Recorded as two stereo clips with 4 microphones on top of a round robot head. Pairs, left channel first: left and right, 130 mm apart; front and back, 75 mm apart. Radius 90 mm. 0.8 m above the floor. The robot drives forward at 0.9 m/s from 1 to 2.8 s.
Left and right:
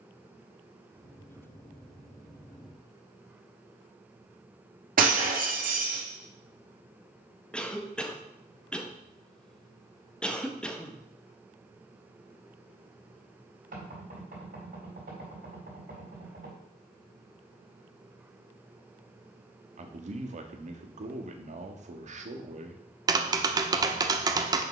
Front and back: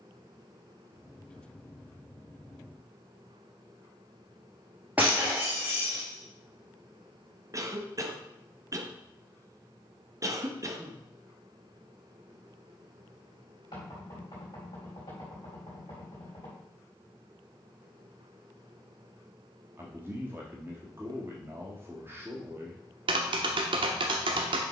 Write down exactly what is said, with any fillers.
I believe I could make a go of it now for a short way.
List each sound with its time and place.
5.0 s breaking glass: 100° right, 1.9 m
7.5 s a cough: 170° left, 1.4 m
13.7 s knocking: 55° right, 4 m
19.8 s a man speaking: 115° right, 1.3 m
23.1 s tapping: 150° right, 0.9 m